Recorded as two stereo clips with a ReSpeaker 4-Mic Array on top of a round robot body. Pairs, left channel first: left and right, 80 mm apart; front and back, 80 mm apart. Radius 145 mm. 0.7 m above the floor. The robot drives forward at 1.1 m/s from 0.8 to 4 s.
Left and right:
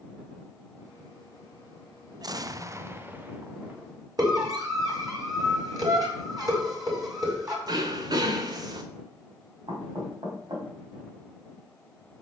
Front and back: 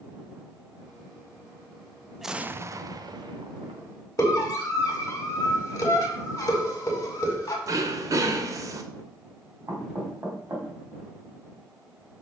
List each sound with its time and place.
2.2 s an explosion: 90° right, 0.8 m; by 4.0 s 165° right, 2 m
4.2 s a scream: 50° right, 5.5 m
7.7 s throat clearing: 130° right, 0.8 m
9.7 s knocking: 120° right, 3.5 m